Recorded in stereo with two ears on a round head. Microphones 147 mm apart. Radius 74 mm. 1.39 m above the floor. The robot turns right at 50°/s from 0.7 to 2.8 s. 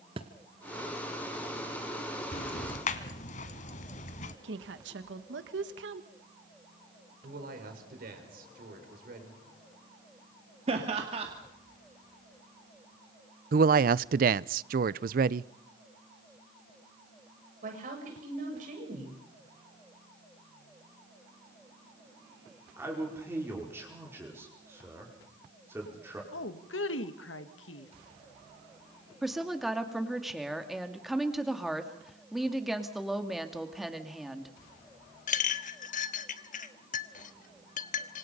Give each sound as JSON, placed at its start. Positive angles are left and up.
{"t": 0.2, "sound": "a thud", "side_deg": -30, "distance_m": 1.7}
{"t": 2.3, "sound": "ticking", "side_deg": 45, "distance_m": 1.8}
{"t": 4.4, "sound": "a woman speaking", "side_deg": -80, "distance_m": 1.6}
{"t": 7.2, "sound": "a woman speaking", "side_deg": -60, "distance_m": 5.5}
{"t": 10.7, "sound": "laughter", "side_deg": -35, "distance_m": 2.5}
{"t": 13.5, "sound": "a woman speaking", "side_deg": -55, "distance_m": 0.6}
{"t": 17.6, "sound": "a woman speaking", "side_deg": -50, "distance_m": 8.0}
{"t": 22.8, "sound": "a man speaking", "side_deg": -15, "distance_m": 5.0}
{"t": 26.3, "sound": "a woman speaking", "side_deg": 85, "distance_m": 1.8}
{"t": 29.2, "sound": "a woman speaking", "side_deg": 0, "distance_m": 2.5}
{"t": 35.3, "sound": "a clink", "side_deg": 50, "distance_m": 1.2}